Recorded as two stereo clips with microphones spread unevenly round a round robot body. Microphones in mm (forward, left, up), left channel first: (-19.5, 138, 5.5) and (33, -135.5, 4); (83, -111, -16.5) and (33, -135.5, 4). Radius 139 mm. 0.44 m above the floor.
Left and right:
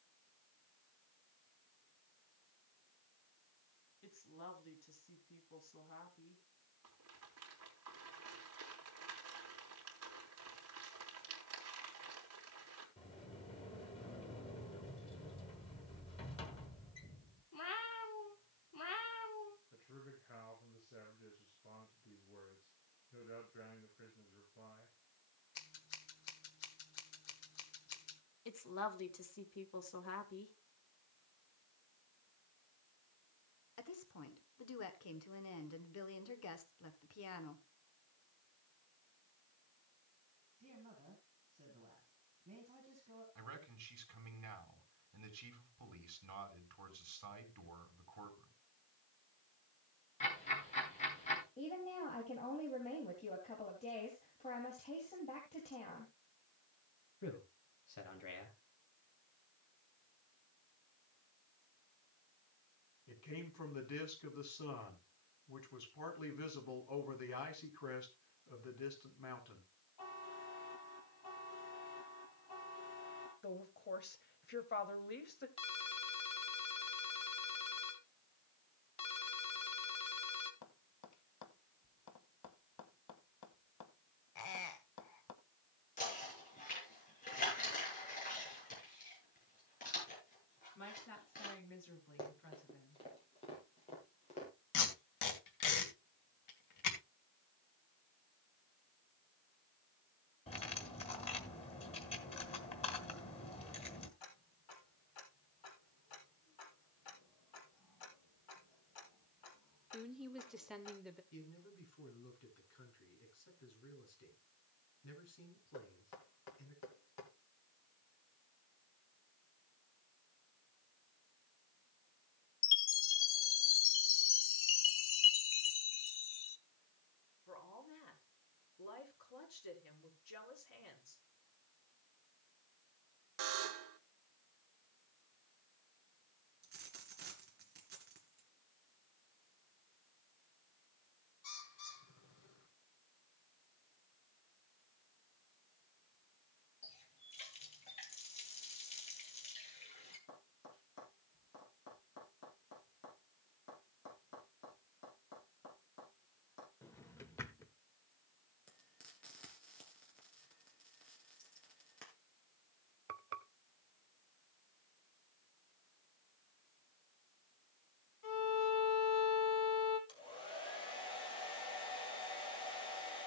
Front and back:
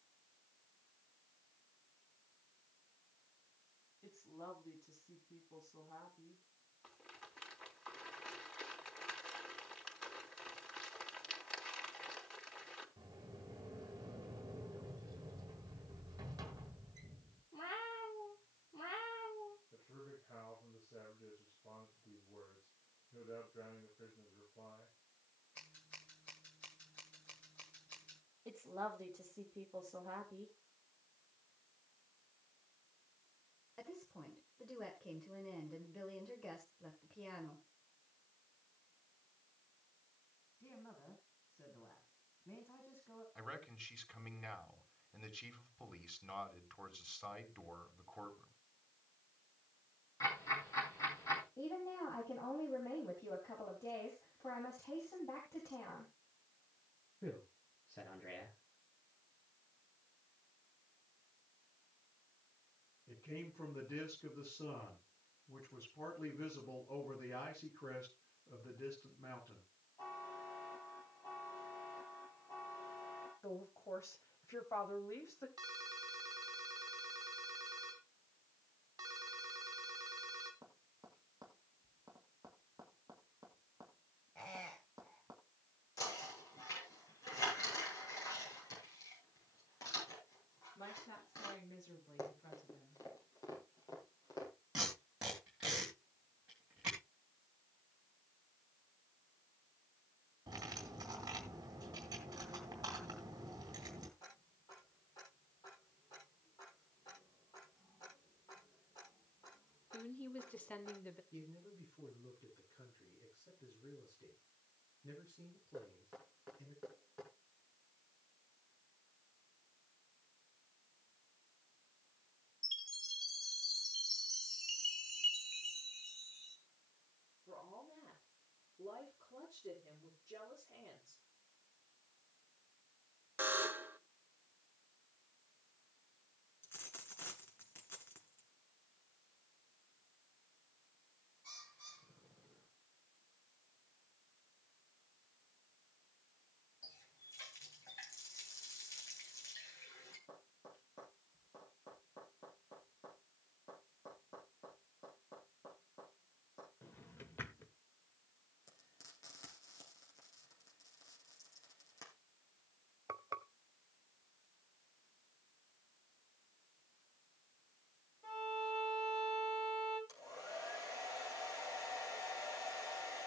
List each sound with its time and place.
4.0 s a woman speaking: 55° left, 2.5 m
6.8 s a rattle: 45° right, 3.5 m
13.0 s a sliding door: 170° left, 1.5 m
17.5 s a cat meowing: 60° left, 1.6 m
19.7 s a man speaking: 60° left, 5.5 m
25.6 s scissors: 75° left, 1.3 m
28.4 s a woman speaking: 125° left, 2.0 m
33.8 s a woman speaking: 90° left, 1.3 m
40.6 s a man speaking: 10° right, 4.5 m
43.4 s a man speaking: 50° right, 3.5 m
50.2 s ticking: 35° left, 4.5 m
51.6 s a woman speaking: 35° left, 3 m
57.2 s a man speaking: 80° left, 2.5 m
63.1 s a man speaking: 80° left, 4.5 m
70.0 s a buzzer: 65° left, 4 m
73.4 s a woman speaking: 50° left, 1.9 m
75.6 s a ringtone: 170° left, 1.2 m
80.6 s tapping: 125° left, 1.2 m
84.3 s a squeak: 95° left, 1.4 m
86.0 s knocking: 40° left, 6.5 m
90.8 s a woman speaking: 55° left, 6.5 m
92.2 s running footsteps: 25° left, 5 m; by 94.5 s 35° left, 6 m
94.7 s tape being pulled: 115° left, 2.5 m
100.5 s cutlery clinking: 170° left, 1.5 m
104.2 s ticking: 90° left, 5 m
109.9 s a woman speaking: 10° left, 1.1 m
111.3 s a man speaking: 65° left, 5.5 m
115.7 s knocking: 110° left, 3 m
122.6 s a chime: 85° left, 0.6 m
127.5 s a woman speaking: 85° left, 5 m
133.4 s a buzzer: 90° right, 0.8 m
136.6 s a dropped coin: 20° right, 2 m
141.4 s a bird: 90° left, 2 m
146.8 s a running tap: 35° left, 1.8 m
150.3 s tapping: 60° left, 7.5 m
156.8 s a drawer: 20° left, 0.8 m
158.7 s frying: 15° left, 3 m
163.1 s frying: 120° right, 0.7 m
168.2 s a violin: 85° left, 2.5 m
170.1 s a hair dryer: 25° left, 3 m